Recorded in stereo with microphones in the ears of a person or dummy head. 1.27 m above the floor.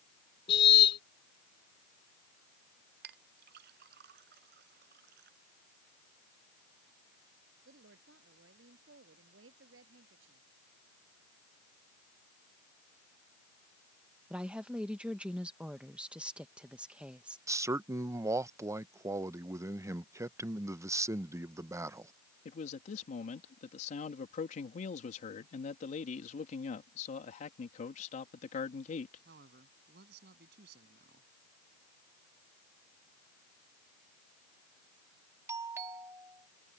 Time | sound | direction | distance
0.5 | a car horn | 30° left (ahead or behind) | ?
3.0 | a clink | 70° right (ahead or behind) | ?
7.7 | a woman speaking | 85° right | ?
14.3 | a woman speaking | 5° right (ahead or behind) | ?
17.5 | a man speaking | 10° right (ahead or behind) | ?
22.4 | a man speaking | 45° left (ahead or behind) | ?
29.2 | a man speaking | 70° right (ahead or behind) | ?
35.5 | a doorbell | 15° right (ahead or behind) | ?